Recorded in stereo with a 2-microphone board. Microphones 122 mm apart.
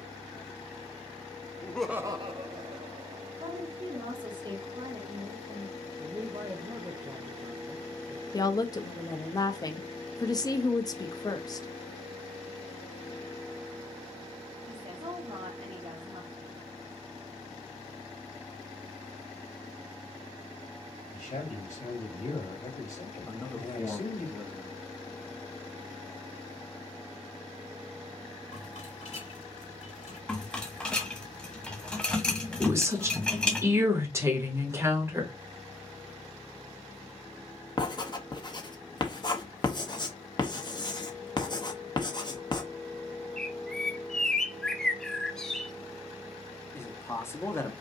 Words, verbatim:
They all looked at one another, laughing, for to see who would speak first. He says, hold on, and he does nothing. The shouting sounded nearer every second. Another and form. Soon you It was such an irritating encounter. Is it possible that a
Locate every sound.
1.6 s laughter: 20° left (ahead or behind), 0.7 m; by 3.3 s 65° right (ahead or behind), 1.8 m
3.4 s a woman speaking: 40° right (ahead or behind), 2.5 m
6.0 s a man speaking: 25° right (ahead or behind), 0.8 m
8.3 s a woman speaking: 30° left (ahead or behind), 0.6 m
14.6 s a woman speaking: 45° right (ahead or behind), 1.0 m
21.1 s a man speaking: 75° left (ahead or behind), 3 m
23.3 s a man speaking: 10° left (ahead or behind), 1.1 m
28.5 s a rattle: 75° left (ahead or behind), 2.5 m
30.3 s a rattle: 10° left (ahead or behind), 1.3 m
32.6 s a woman speaking: 20° right (ahead or behind), 1.6 m
37.8 s writing: 35° left (ahead or behind), 0.8 m
43.4 s a bird: 5° left (ahead or behind), 0.5 m
46.7 s a man speaking: 20° left (ahead or behind), 1.0 m